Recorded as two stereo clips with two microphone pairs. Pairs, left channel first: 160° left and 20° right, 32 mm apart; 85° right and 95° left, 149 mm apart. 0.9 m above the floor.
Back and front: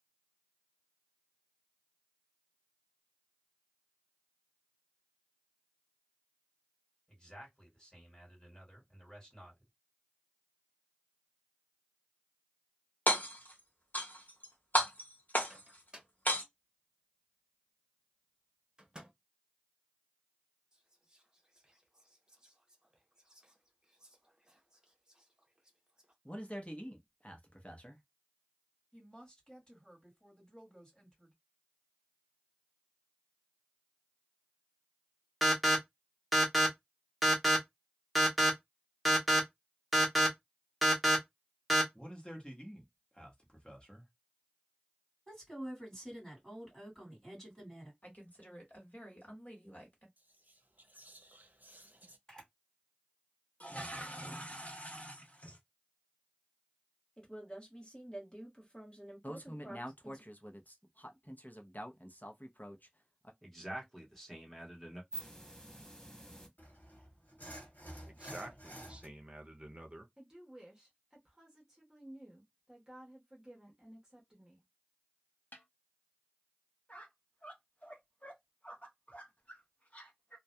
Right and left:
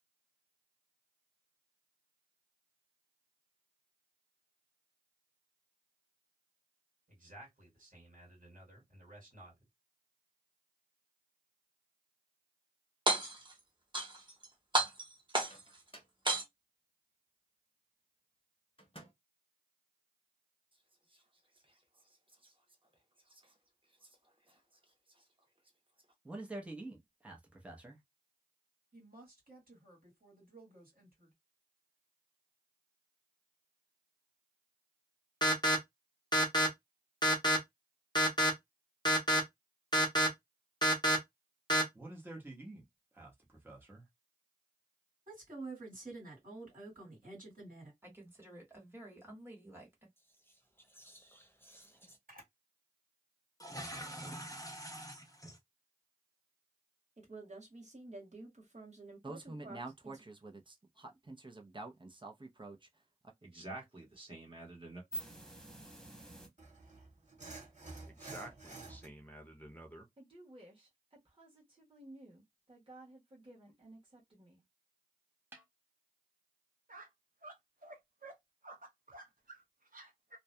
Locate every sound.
7.1 s a man speaking: 95° left, 1.8 m
13.1 s hammering: 150° left, 0.9 m
15.5 s a microwave: 70° right, 0.7 m
20.7 s whispering: 45° left, 0.8 m
26.2 s a man speaking: 170° left, 0.7 m
28.9 s a woman speaking: 95° left, 1.7 m
35.4 s an alarm: 110° right, 0.9 m
41.9 s a man speaking: 155° left, 0.9 m
45.3 s a woman speaking: 85° left, 1.7 m
48.0 s a woman speaking: 165° left, 1.3 m
50.2 s whispering: 15° right, 0.5 m
52.3 s a camera shutter: 90° left, 1.6 m
53.6 s a toilet flushing: 155° right, 0.5 m
57.2 s a woman speaking: 105° left, 1.1 m
59.2 s a man speaking: 145° left, 0.5 m
63.4 s a man speaking: 80° left, 1.1 m
65.1 s a hiss: 165° right, 0.7 m
66.6 s sawing: 130° left, 1.1 m
68.1 s a man speaking: 20° right, 0.6 m
70.2 s a woman speaking: 45° left, 1.0 m
75.5 s a snare drum: 170° left, 0.7 m
76.9 s a squeak: 115° left, 0.7 m